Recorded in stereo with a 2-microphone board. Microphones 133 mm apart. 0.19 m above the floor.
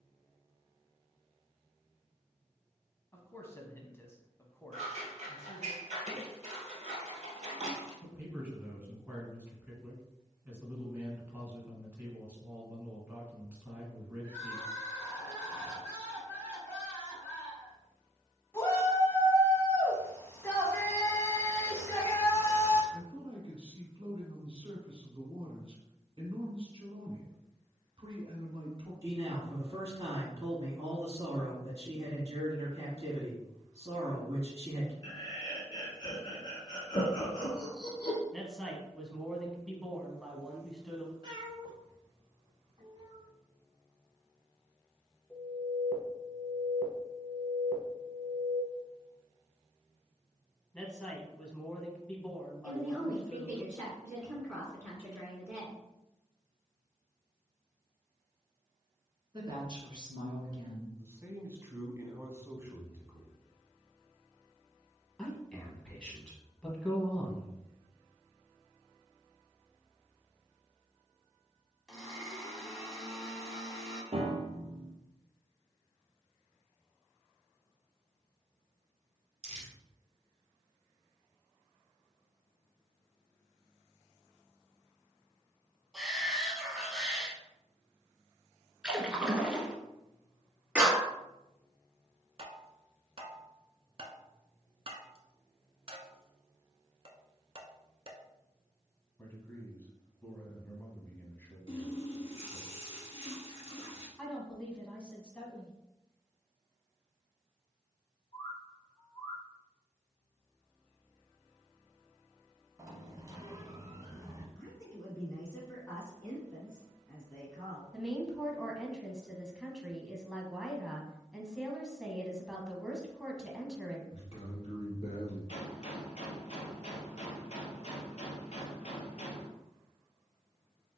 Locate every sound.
3.1 s a man speaking: 20° left (ahead or behind), 1.0 m
4.7 s scissors: 60° right (ahead or behind), 1.9 m
8.0 s a man speaking: 15° right (ahead or behind), 1.9 m
14.2 s crying: 15° left (ahead or behind), 2 m
18.5 s a shout: 20° left (ahead or behind), 1.0 m
22.9 s a man speaking: 45° right (ahead or behind), 1.6 m
29.0 s a man speaking: 30° right (ahead or behind), 1.3 m
35.0 s laughter: 35° left (ahead or behind), 1.7 m
38.3 s a man speaking: centre (ahead or behind), 1.1 m
41.2 s a cat meowing: 40° right (ahead or behind), 1.5 m
45.3 s an alarm: 15° left (ahead or behind), 0.9 m
50.7 s a man speaking: 5° left (ahead or behind), 1.0 m
52.6 s a woman speaking: 10° right (ahead or behind), 2 m
59.3 s a woman speaking: 35° right (ahead or behind), 1.8 m
61.0 s a man speaking: 20° right (ahead or behind), 1.0 m
65.2 s a man speaking: 10° left (ahead or behind), 1.0 m
71.9 s a blender: 5° left (ahead or behind), 1.6 m
74.1 s a piano: 55° right (ahead or behind), 0.9 m
79.4 s crumpling: 55° right (ahead or behind), 1.5 m
85.9 s a shout: centre (ahead or behind), 1.3 m
88.8 s a splash: 5° right (ahead or behind), 0.7 m
90.8 s a clap: 10° right (ahead or behind), 1.9 m
92.4 s tapping: 50° right (ahead or behind), 0.7 m
99.2 s a man speaking: 15° left (ahead or behind), 1.1 m
101.7 s a running tap: 50° left (ahead or behind), 1.2 m
104.2 s a woman speaking: 10° left (ahead or behind), 1.2 m
108.3 s a bird: 50° left (ahead or behind), 1.4 m
112.8 s a sliding door: 30° right (ahead or behind), 1.0 m
114.5 s a woman speaking: 15° left (ahead or behind), 1.9 m
117.9 s a woman speaking: 5° right (ahead or behind), 1.1 m
124.1 s a man speaking: 45° left (ahead or behind), 1.6 m
125.5 s a gunshot: 55° left (ahead or behind), 1.2 m